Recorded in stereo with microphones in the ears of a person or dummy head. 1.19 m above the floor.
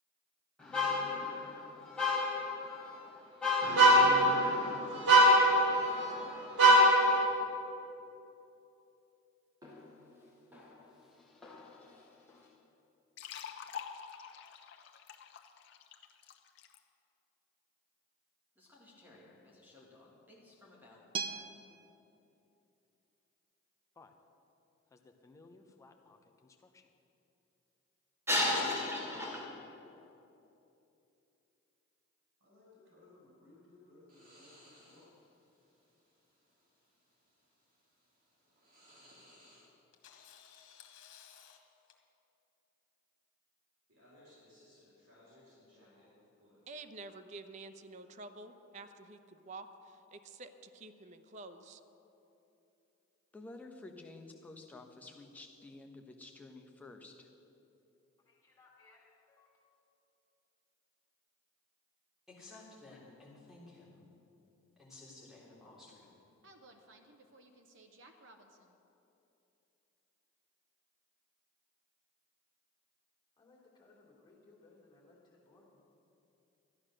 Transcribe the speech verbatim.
The Scottish Terrier, as a show dog, dates from about... five. Has the familiar flat pocket construction. I like to cut up and bring to the bed and The others consist of a trousers and jacket with blue. Abe never give Nancy no trouble after he could walk, except to keep him in clothes. The letter for Jane's post office reached the end of its journey first. Accept then and thank him, insisted Anne of Austria. I'll go and find him before you can say Jack Robinson. I like the cut of him a great deal better than I like Ted Barton.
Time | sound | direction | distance
0.6 | a car horn | 10° left (ahead or behind) | 3 m
3.6 | a car horn | 75° right (ahead or behind) | 2 m
9.6 | footsteps | 20° right (ahead or behind) | 2.5 m
13.2 | a splash | 65° left (ahead or behind) | 1.0 m
18.6 | a man speaking | 10° right (ahead or behind) | 2 m
21.1 | a guitar | 30° right (ahead or behind) | 0.6 m
23.9 | a man speaking | 20° left (ahead or behind) | 0.9 m
28.3 | breaking glass | 15° right (ahead or behind) | 1.9 m
32.4 | a man speaking | 90° right | 5.5 m
34.1 | snoring | 50° right (ahead or behind) | 2.5 m
39.9 | a camera shutter | 75° left (ahead or behind) | 1.8 m
43.9 | a man speaking | 80° right | 4.5 m
46.7 | a woman speaking | 45° right (ahead or behind) | 0.8 m
53.3 | a woman speaking | 10° left (ahead or behind) | 1.0 m
58.2 | a man speaking | 25° left (ahead or behind) | 4.5 m
62.3 | a woman speaking | centre (ahead or behind) | 3.5 m
66.4 | a woman speaking | 70° right (ahead or behind) | 0.7 m
73.4 | a man speaking | 30° left (ahead or behind) | 3 m